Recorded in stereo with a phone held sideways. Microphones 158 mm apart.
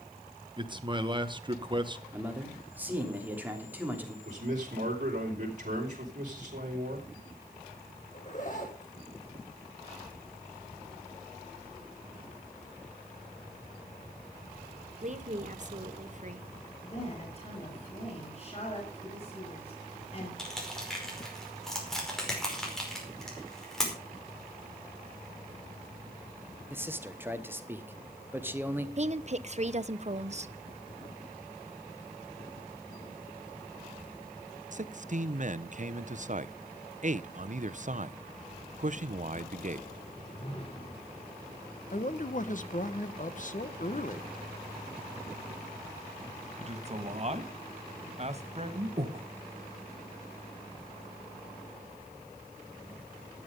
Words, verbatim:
It's my last request. My mother, seeing that he attracted too much of... Was Miss Margaret on good terms with Missus Langmore? Leave me absolutely free. Then a tongue of flame shot up through the cedars, and his sister tried to speak, but she only... Eamon picked three dozen prawns. Sixteen men came into sight, eight on either side, pushing wide the gate. I wonder what has brought him up so early. It's a lie? Asked Brendan.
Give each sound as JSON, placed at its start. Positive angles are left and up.
{"t": 0.6, "sound": "a man speaking", "side_deg": -30, "distance_m": 1.2}
{"t": 2.1, "sound": "a man speaking", "side_deg": -10, "distance_m": 3.0}
{"t": 4.2, "sound": "a man speaking", "side_deg": -50, "distance_m": 5.0}
{"t": 8.1, "sound": "a zipper", "side_deg": 50, "distance_m": 6.5}
{"t": 15.0, "sound": "a woman speaking", "side_deg": -50, "distance_m": 1.3}
{"t": 16.8, "sound": "a woman speaking", "side_deg": 40, "distance_m": 6.5}
{"t": 20.4, "sound": "crushing", "side_deg": 5, "distance_m": 5.0}
{"t": 26.7, "sound": "a man speaking", "side_deg": -15, "distance_m": 1.3}
{"t": 29.0, "sound": "a woman speaking", "side_deg": -45, "distance_m": 0.7}
{"t": 34.7, "sound": "a man speaking", "side_deg": -50, "distance_m": 0.6}
{"t": 40.2, "sound": "a whoosh", "side_deg": 35, "distance_m": 1.2}
{"t": 41.9, "sound": "a man speaking", "side_deg": 50, "distance_m": 1.0}
{"t": 46.6, "sound": "a man speaking", "side_deg": -40, "distance_m": 1.5}
{"t": 49.0, "sound": "breathing", "side_deg": -40, "distance_m": 1.7}